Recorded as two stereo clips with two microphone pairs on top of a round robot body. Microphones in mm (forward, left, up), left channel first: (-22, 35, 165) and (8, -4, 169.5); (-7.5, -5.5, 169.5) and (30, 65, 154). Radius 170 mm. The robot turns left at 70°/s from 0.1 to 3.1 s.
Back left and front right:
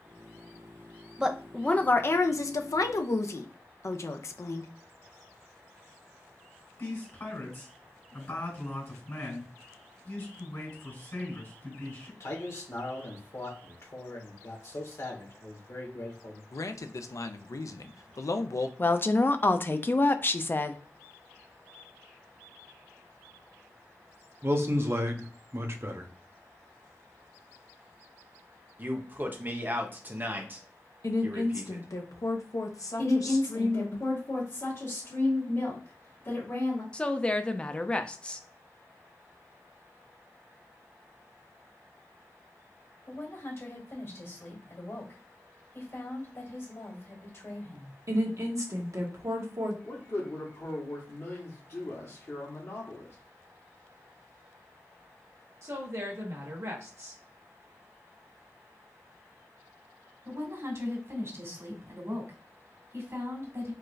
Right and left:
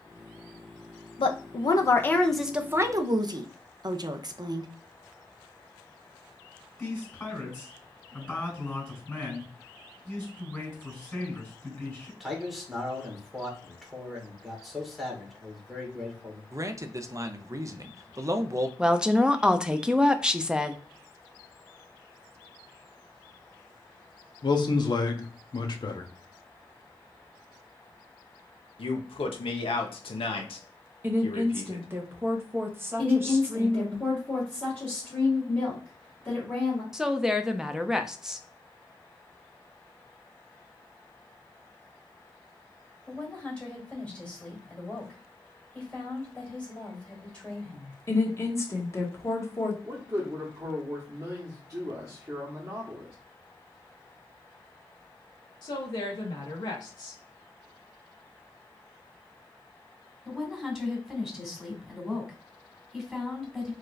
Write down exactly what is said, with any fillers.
But one of our errands is to find a Woozy, Ojo explained. These pirates, a bad lot of men, used to wait for sailors to teach ships. Tiger snarled and fought and tore and got so savage I was very grateful. Granted this line of reasoning, the lone wolf... Well, General, I'll take you up, she said. Wilson's leg, much better. You put me out tonight. In an instant there poured forth such a stream there poured forth such a stream of milk that it ran like... So there the matter rests. But when the hunter had finished his sleep and awoke, he found that his love had betrayed him. In an instant there poured forth... What good would a pearl worth millions do us here on the Nautilus? So there the matter rests. But when the hunter had finished his sleep and awoke, he found that he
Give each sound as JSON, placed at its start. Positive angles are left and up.
{"t": 1.2, "sound": "a woman speaking", "azimuth_deg": -130, "distance_m": 0.6}
{"t": 6.8, "sound": "a man speaking", "azimuth_deg": 165, "distance_m": 3.0}
{"t": 12.2, "sound": "a man speaking", "azimuth_deg": 145, "distance_m": 1.8}
{"t": 16.5, "sound": "a man speaking", "azimuth_deg": 110, "distance_m": 0.6}
{"t": 18.8, "sound": "a woman speaking", "azimuth_deg": 125, "distance_m": 0.6}
{"t": 24.4, "sound": "a man speaking", "azimuth_deg": -85, "distance_m": 0.9}
{"t": 28.8, "sound": "a man speaking", "azimuth_deg": -105, "distance_m": 0.8}
{"t": 31.0, "sound": "a woman speaking", "azimuth_deg": 125, "distance_m": 1.0}
{"t": 33.0, "sound": "a woman speaking", "azimuth_deg": 165, "distance_m": 1.9}
{"t": 36.9, "sound": "a woman speaking", "azimuth_deg": 105, "distance_m": 0.6}
{"t": 43.1, "sound": "a woman speaking", "azimuth_deg": 160, "distance_m": 2.5}
{"t": 48.1, "sound": "a woman speaking", "azimuth_deg": -60, "distance_m": 1.3}
{"t": 49.8, "sound": "a man speaking", "azimuth_deg": 100, "distance_m": 1.4}
{"t": 55.6, "sound": "a woman speaking", "azimuth_deg": -80, "distance_m": 1.4}
{"t": 60.2, "sound": "a woman speaking", "azimuth_deg": -20, "distance_m": 2.0}